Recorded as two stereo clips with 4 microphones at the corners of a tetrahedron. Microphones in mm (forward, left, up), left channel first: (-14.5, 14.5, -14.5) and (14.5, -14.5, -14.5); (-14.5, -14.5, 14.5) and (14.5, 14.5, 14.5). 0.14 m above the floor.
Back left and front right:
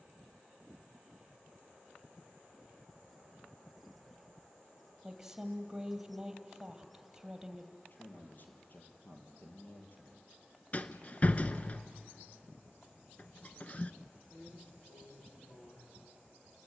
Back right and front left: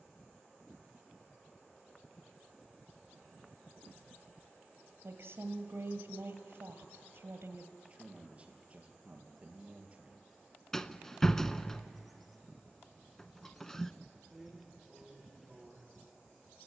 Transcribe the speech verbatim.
Like some grave night thought threading it. True members have just come with the new entry. Please close the door.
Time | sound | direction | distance
5.0 | a woman speaking | 35° left | 2.5 m
7.8 | a man speaking | 100° left | 4 m
10.7 | a rattle | 150° left | 0.8 m
14.3 | a drawer | 120° left | 7 m